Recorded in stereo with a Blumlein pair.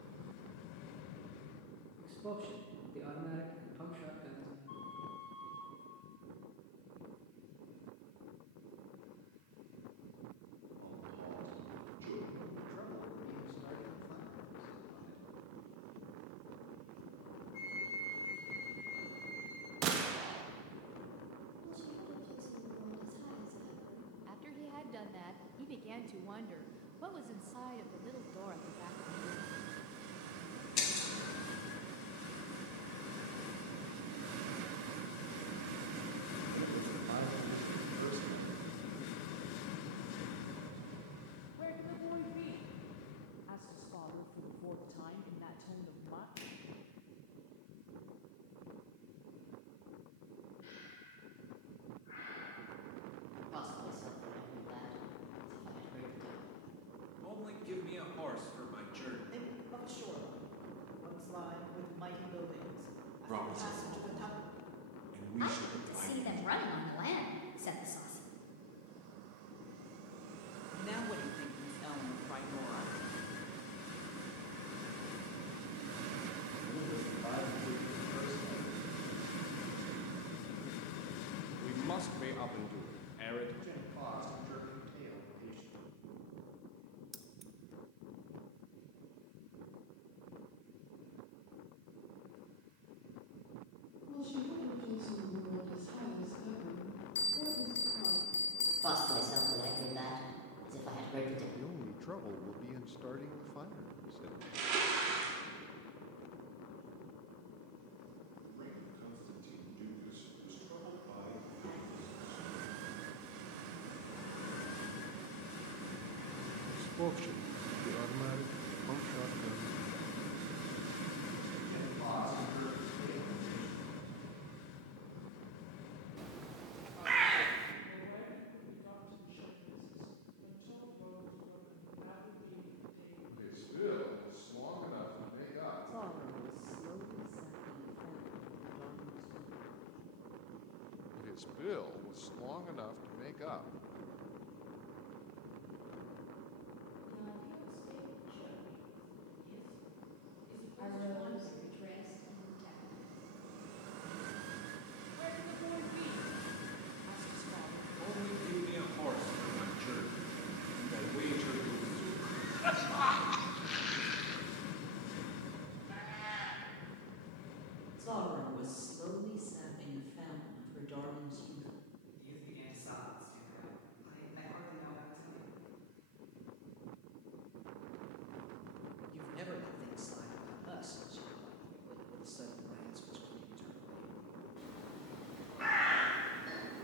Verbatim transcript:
Expulsion, the automatic and pump shotguns. Done that, he began to wonder what was inside of the little door at the back of the room. Where could the boy be? asked his father for the fourth time in that tone of mock. Possibly something I knew that. Only give me a horse for my journey. Think of a shoreline, once lined with mighty buildings. Robinson. Passage of the tunnel. And we I should see them running on the land, said the saucy. Now what do you think Miss Ellen cried Nora? We must pay up and do it. Arid. Pause and jerk your tail patiently. Well, she wouldn't be so rude as high as ever. What was the problem? Lost myself when I heard that, as if I had heard it. The only trouble will be in starting the fire, said Constantine Ducas was troubled by Expulsion, the automatic pump shotgun. And pause and hurt his tail. They still long enough to pay up. Sorrow was slowly sucking the fat. His bill was long enough to make up. I rose, dressed, and protected. Where could the boy be? asked his father. Only give me a horse for my journey, and I wager you will soon. Sorrow was slowly sapping the fountain of her darling's youth. Youth began to sob and stand out. I, I hardly know how to tell you. You've never let things slide about us, she replied, with a sudden glance which came to her.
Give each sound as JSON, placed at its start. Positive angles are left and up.
{"t": 2.0, "sound": "a man speaking", "azimuth_deg": -10, "distance_m": 2.0}
{"t": 4.7, "sound": "a flute", "azimuth_deg": 45, "distance_m": 4.5}
{"t": 10.8, "sound": "a man speaking", "azimuth_deg": -70, "distance_m": 3.0}
{"t": 12.3, "sound": "a man speaking", "azimuth_deg": 45, "distance_m": 2.5}
{"t": 17.5, "sound": "a flute", "azimuth_deg": 45, "distance_m": 2.0}
{"t": 19.8, "sound": "a gunshot", "azimuth_deg": -30, "distance_m": 1.4}
{"t": 21.6, "sound": "a woman speaking", "azimuth_deg": -55, "distance_m": 2.5}
{"t": 24.3, "sound": "a woman speaking", "azimuth_deg": -20, "distance_m": 0.7}
{"t": 30.8, "sound": "breaking glass", "azimuth_deg": 35, "distance_m": 1.6}
{"t": 36.5, "sound": "a man speaking", "azimuth_deg": -70, "distance_m": 0.9}
{"t": 41.6, "sound": "a woman speaking", "azimuth_deg": 60, "distance_m": 0.5}
{"t": 46.4, "sound": "a finger snap", "azimuth_deg": 55, "distance_m": 1.8}
{"t": 50.6, "sound": "breathing", "azimuth_deg": 60, "distance_m": 1.9}
{"t": 53.5, "sound": "a woman speaking", "azimuth_deg": -20, "distance_m": 2.5}
{"t": 57.2, "sound": "a man speaking", "azimuth_deg": 10, "distance_m": 2.5}
{"t": 59.3, "sound": "a man speaking", "azimuth_deg": -20, "distance_m": 3.5}
{"t": 63.3, "sound": "a man speaking", "azimuth_deg": -40, "distance_m": 1.9}
{"t": 65.4, "sound": "a woman speaking", "azimuth_deg": 60, "distance_m": 1.3}
{"t": 70.8, "sound": "a woman speaking", "azimuth_deg": 25, "distance_m": 1.5}
{"t": 76.7, "sound": "a man speaking", "azimuth_deg": 20, "distance_m": 4.0}
{"t": 81.6, "sound": "a man speaking", "azimuth_deg": 35, "distance_m": 1.0}
{"t": 83.6, "sound": "a man speaking", "azimuth_deg": -45, "distance_m": 3.0}
{"t": 87.1, "sound": "keys jangling", "azimuth_deg": -5, "distance_m": 0.6}
{"t": 94.1, "sound": "a woman speaking", "azimuth_deg": 35, "distance_m": 3.0}
{"t": 97.2, "sound": "a bell", "azimuth_deg": 65, "distance_m": 1.2}
{"t": 98.8, "sound": "a woman speaking", "azimuth_deg": 5, "distance_m": 3.5}
{"t": 101.5, "sound": "a man speaking", "azimuth_deg": 15, "distance_m": 0.6}
{"t": 104.4, "sound": "crushing", "azimuth_deg": -40, "distance_m": 3.0}
{"t": 108.4, "sound": "a man speaking", "azimuth_deg": -60, "distance_m": 2.5}
{"t": 111.4, "sound": "a child speaking", "azimuth_deg": 0, "distance_m": 2.5}
{"t": 116.7, "sound": "a man speaking", "azimuth_deg": -35, "distance_m": 0.8}
{"t": 121.7, "sound": "a man speaking", "azimuth_deg": 55, "distance_m": 5.5}
{"t": 126.2, "sound": "a bird", "azimuth_deg": -20, "distance_m": 0.8}
{"t": 127.8, "sound": "a woman speaking", "azimuth_deg": 65, "distance_m": 1.4}
{"t": 133.3, "sound": "a man speaking", "azimuth_deg": 70, "distance_m": 1.2}
{"t": 135.9, "sound": "a woman speaking", "azimuth_deg": 5, "distance_m": 0.9}
{"t": 141.2, "sound": "a man speaking", "azimuth_deg": 25, "distance_m": 0.5}
{"t": 147.1, "sound": "a woman speaking", "azimuth_deg": 40, "distance_m": 4.5}
{"t": 150.8, "sound": "a woman speaking", "azimuth_deg": 35, "distance_m": 5.0}
{"t": 155.2, "sound": "a woman speaking", "azimuth_deg": -55, "distance_m": 1.5}
{"t": 158.0, "sound": "a man speaking", "azimuth_deg": -5, "distance_m": 3.0}
{"t": 162.2, "sound": "a cough", "azimuth_deg": 25, "distance_m": 1.4}
{"t": 165.9, "sound": "a cat meowing", "azimuth_deg": 0, "distance_m": 4.5}
{"t": 168.0, "sound": "a woman speaking", "azimuth_deg": 25, "distance_m": 4.5}
{"t": 172.2, "sound": "a man speaking", "azimuth_deg": 65, "distance_m": 4.5}
{"t": 179.1, "sound": "a man speaking", "azimuth_deg": -10, "distance_m": 2.5}
{"t": 184.6, "sound": "a bird", "azimuth_deg": 5, "distance_m": 3.5}